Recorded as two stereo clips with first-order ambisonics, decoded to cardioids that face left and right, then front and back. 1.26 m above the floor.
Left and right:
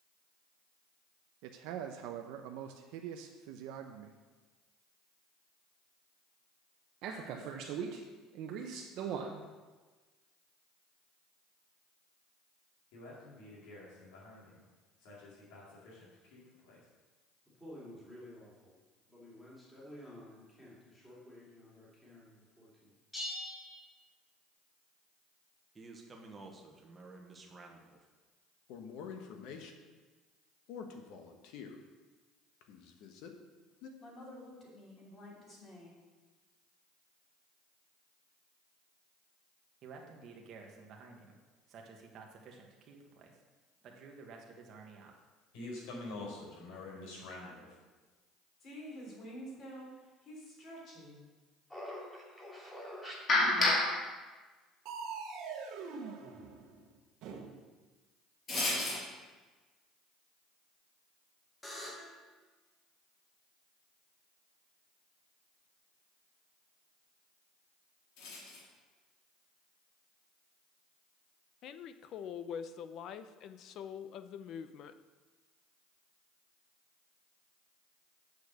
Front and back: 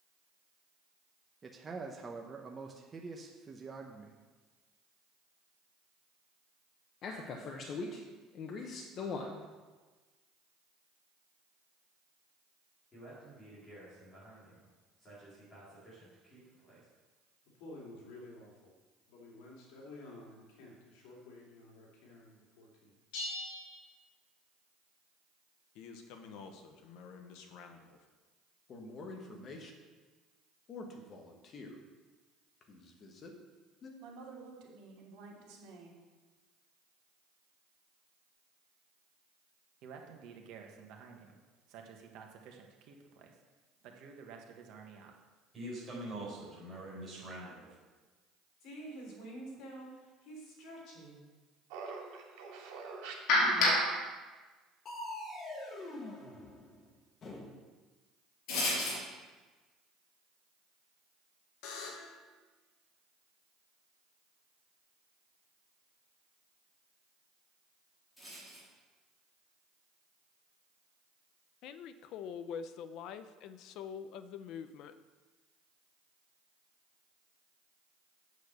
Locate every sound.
1.4 s a man speaking: 105° right, 0.7 m
7.0 s a man speaking: 50° right, 0.9 m
12.9 s a man speaking: 70° left, 4 m
17.4 s a man speaking: straight ahead, 2.5 m
23.1 s a bell: 10° left, 4 m
25.8 s a man speaking: 15° right, 1.2 m
28.7 s a man speaking: 60° left, 1.3 m
34.0 s a woman speaking: 150° left, 3 m
39.8 s a man speaking: 140° right, 1.5 m
45.5 s a man speaking: 100° left, 4.5 m
48.6 s a woman speaking: 35° left, 3.5 m
51.7 s laughter: 175° left, 2.5 m
53.3 s a clap: 30° left, 2.5 m
54.9 s crushing: 60° right, 1.3 m
58.5 s a rattle: 30° left, 4.5 m
61.6 s a buzzer: 10° left, 1.3 m
68.2 s a rattle: 85° left, 2.5 m
71.6 s a woman speaking: 40° left, 0.5 m